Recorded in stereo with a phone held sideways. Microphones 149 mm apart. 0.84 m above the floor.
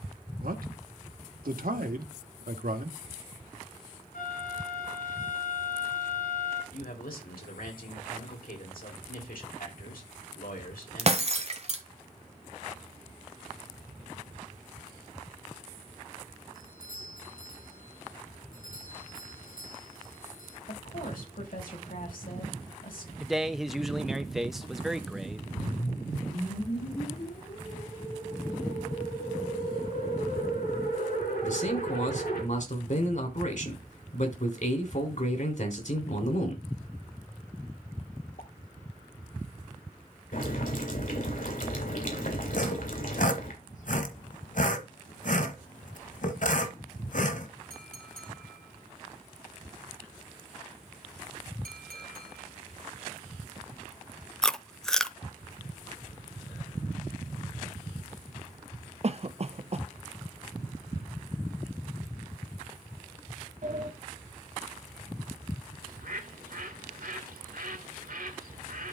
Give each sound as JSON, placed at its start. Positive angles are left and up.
{"t": 0.4, "sound": "a man speaking", "side_deg": -80, "distance_m": 1.5}
{"t": 4.1, "sound": "a flute", "side_deg": 75, "distance_m": 5.5}
{"t": 6.7, "sound": "a man speaking", "side_deg": 80, "distance_m": 4.0}
{"t": 11.0, "sound": "breaking glass", "side_deg": -45, "distance_m": 1.3}
{"t": 16.5, "sound": "a doorbell", "side_deg": 80, "distance_m": 6.0}
{"t": 20.7, "sound": "a woman speaking", "side_deg": 85, "distance_m": 4.5}
{"t": 23.2, "sound": "a man speaking", "side_deg": 0, "distance_m": 0.9}
{"t": 25.6, "sound": "a whoosh", "side_deg": 80, "distance_m": 3.0}
{"t": 31.4, "sound": "a man speaking", "side_deg": 60, "distance_m": 3.0}
{"t": 38.4, "sound": "a pop", "side_deg": 75, "distance_m": 2.5}
{"t": 40.3, "sound": "boiling", "side_deg": 70, "distance_m": 3.0}
{"t": 42.5, "sound": "sawing", "side_deg": 60, "distance_m": 1.2}
{"t": 47.7, "sound": "a clink", "side_deg": -80, "distance_m": 2.5}
{"t": 54.4, "sound": "chewing", "side_deg": 5, "distance_m": 0.6}
{"t": 59.0, "sound": "a cough", "side_deg": -45, "distance_m": 0.5}
{"t": 63.6, "sound": "a sliding door", "side_deg": -65, "distance_m": 1.4}
{"t": 65.8, "sound": "a bird", "side_deg": -80, "distance_m": 1.9}